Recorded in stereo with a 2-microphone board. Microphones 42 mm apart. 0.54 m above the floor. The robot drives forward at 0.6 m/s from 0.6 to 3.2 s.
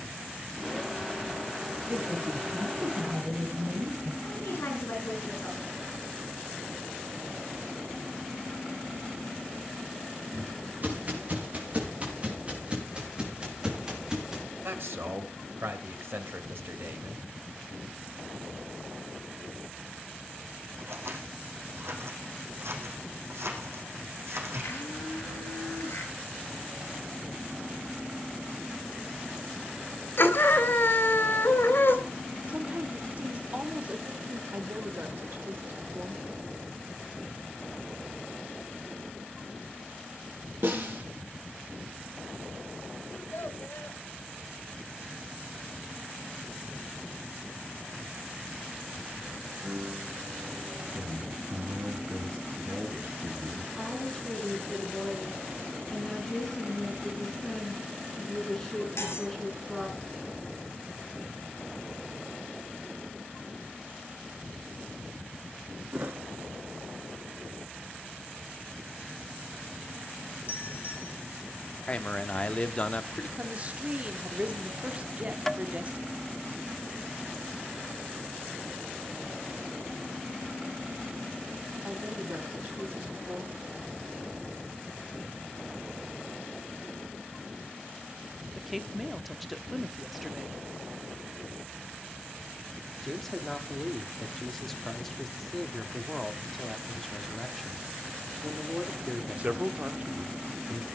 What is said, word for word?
That's so, cried the eccentric Mister Damon. For the voyage, and now Jason went with his friend to view the ship before she was docked. Kramer and I lived on a pretty... From the stream had risen the first jet for Destiny. I've never run such cases before. The Cape Mail touched at Plymouth yesterday. James had not believed that Jesus Christ was the Savior of the world until after his resurrection, when the Lord appeared that several times a week.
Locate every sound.
1.9 s a woman speaking: 50° right (ahead or behind), 4 m; by 4.1 s 60° right (ahead or behind), 3.5 m
4.2 s a woman speaking: 60° left (ahead or behind), 7.5 m
10.3 s footsteps: 45° right (ahead or behind), 7 m; by 14.4 s 20° right (ahead or behind), 6.5 m
14.6 s a man speaking: 65° right (ahead or behind), 2.5 m
20.8 s scissors: 75° right (ahead or behind), 4 m
24.6 s a blender: 65° left (ahead or behind), 6.5 m
30.2 s a scream: 60° left (ahead or behind), 2.5 m
32.5 s a woman speaking: 35° right (ahead or behind), 1.5 m
34.5 s a woman speaking: 60° right (ahead or behind), 1.4 m
40.6 s a snare drum: 65° right (ahead or behind), 4.5 m
43.1 s a child speaking: 75° left (ahead or behind), 2 m
49.6 s a piano: 10° right (ahead or behind), 2.0 m
50.9 s a man speaking: 75° right (ahead or behind), 5.5 m
53.8 s a woman speaking: 5° left (ahead or behind), 5.5 m
59.0 s cutlery clinking: 75° left (ahead or behind), 6.5 m
65.9 s a thud: 50° right (ahead or behind), 2.0 m
70.5 s a doorbell: 65° left (ahead or behind), 2.5 m
71.9 s a man speaking: 30° left (ahead or behind), 0.8 m
73.4 s a woman speaking: 30° right (ahead or behind), 1.3 m
75.5 s tapping: 5° left (ahead or behind), 0.6 m
81.8 s a woman speaking: 80° right, 4 m
88.5 s a woman speaking: centre (ahead or behind), 0.8 m
93.0 s a man speaking: 5° left (ahead or behind), 1.3 m
99.4 s a man speaking: 30° right (ahead or behind), 0.9 m